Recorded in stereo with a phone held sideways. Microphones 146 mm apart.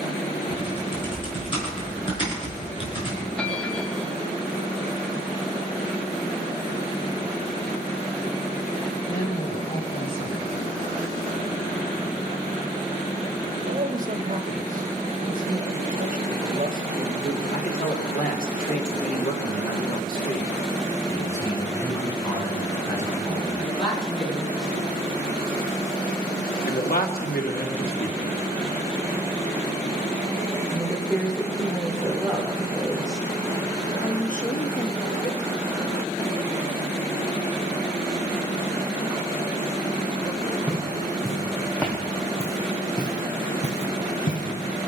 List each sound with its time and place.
0.5 s typing on a keyboard: 35° left (ahead or behind), 5.5 m
3.4 s a bell: 5° left (ahead or behind), 0.9 m
9.1 s a woman speaking: 75° left (ahead or behind), 4 m
13.5 s a man speaking: 60° right (ahead or behind), 1.2 m
17.5 s a man speaking: 65° left (ahead or behind), 3 m
21.1 s a man speaking: 20° left (ahead or behind), 9.5 m
23.6 s a man speaking: 40° left (ahead or behind), 9 m
26.7 s a man speaking: 70° left (ahead or behind), 2.0 m
30.7 s a woman speaking: centre (ahead or behind), 3 m
34.0 s a woman speaking: 55° left (ahead or behind), 1.1 m
40.7 s footsteps: 5° right (ahead or behind), 4.5 m; by 44.9 s 70° left (ahead or behind), 3 m